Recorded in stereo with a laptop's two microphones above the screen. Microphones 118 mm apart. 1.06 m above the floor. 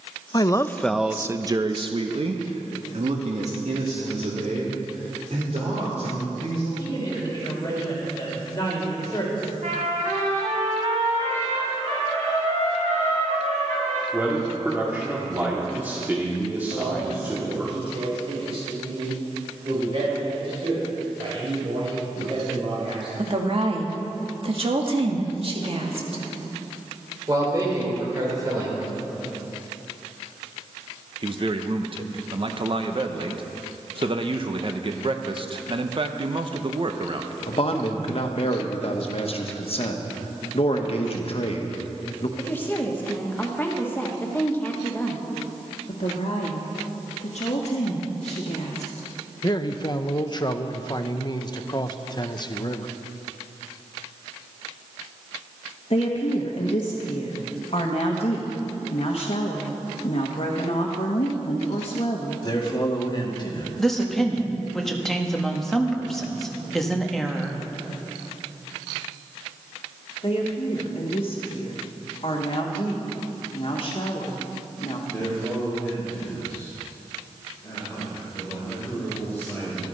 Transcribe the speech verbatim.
"I love fowls," said Jerry sweetly, and looking as innocent as a babe. "And dogs and monkeys." He needed, you know, like a, a dog in service. Whether the production of life is fittingly assigned to the work. The ride, the jolting, she gasped. While waiting for credit filling. He was very rheumatic and liked to lie abed late, so that I usually had to get breakfast and in fact do most of the work around him. A bondman could not marry without his master's consent, nor engage in trade. If you're serious, Ken, I'll frankly say the thing can't be done. But the ride, the jolting, she gasped. Here he found little trouble in finding means to cross the Tennessee River. They appear and disappear, are now deep, now shallow, now broken off or movement or swelling. Therefore, Lord empty. This opinion, which obtains among some persons, is an error. They appear and disappear, are now deep, now shallow, now therefore Lord empty.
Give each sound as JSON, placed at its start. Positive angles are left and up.
{"t": 0.3, "sound": "a man speaking", "side_deg": 40, "distance_m": 0.6}
{"t": 6.8, "sound": "a woman speaking", "side_deg": 35, "distance_m": 4.5}
{"t": 9.6, "sound": "a trumpet", "side_deg": -85, "distance_m": 5.0}
{"t": 14.1, "sound": "a man speaking", "side_deg": -15, "distance_m": 2.0}
{"t": 16.7, "sound": "a man speaking", "side_deg": -50, "distance_m": 4.5}
{"t": 23.2, "sound": "a woman speaking", "side_deg": -50, "distance_m": 2.0}
{"t": 27.3, "sound": "a man speaking", "side_deg": -30, "distance_m": 4.0}
{"t": 31.2, "sound": "a man speaking", "side_deg": -45, "distance_m": 0.9}
{"t": 37.5, "sound": "a man speaking", "side_deg": 55, "distance_m": 1.1}
{"t": 42.4, "sound": "a woman speaking", "side_deg": 15, "distance_m": 1.3}
{"t": 45.9, "sound": "a woman speaking", "side_deg": 65, "distance_m": 1.7}
{"t": 49.4, "sound": "a man speaking", "side_deg": 35, "distance_m": 0.5}
{"t": 55.9, "sound": "a woman speaking", "side_deg": 55, "distance_m": 1.3}
{"t": 62.4, "sound": "a man speaking", "side_deg": 35, "distance_m": 1.9}
{"t": 63.8, "sound": "a woman speaking", "side_deg": 5, "distance_m": 1.7}
{"t": 70.2, "sound": "a woman speaking", "side_deg": 50, "distance_m": 1.3}
{"t": 75.1, "sound": "a man speaking", "side_deg": 20, "distance_m": 5.5}